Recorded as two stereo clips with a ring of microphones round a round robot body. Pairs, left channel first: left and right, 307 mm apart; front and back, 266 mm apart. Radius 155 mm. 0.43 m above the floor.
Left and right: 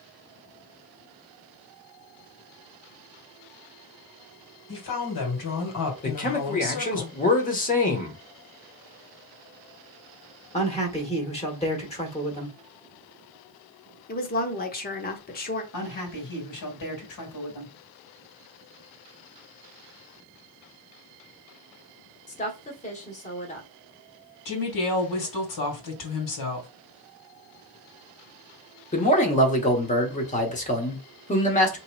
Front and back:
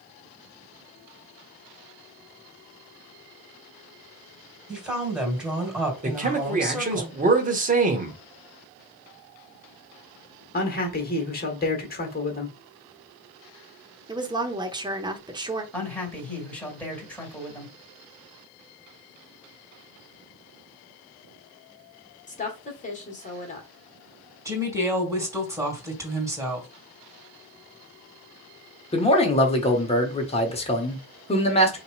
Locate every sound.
4.7 s a woman speaking: 95° left, 2.5 m
6.0 s a man speaking: 140° left, 1.3 m
10.5 s a man speaking: 30° left, 1.5 m
14.1 s a woman speaking: 120° left, 0.9 m
15.7 s a man speaking: 85° left, 2.5 m
22.3 s a woman speaking: 40° left, 1.6 m
24.4 s a woman speaking: 100° left, 2.5 m
28.9 s a man speaking: 45° left, 1.3 m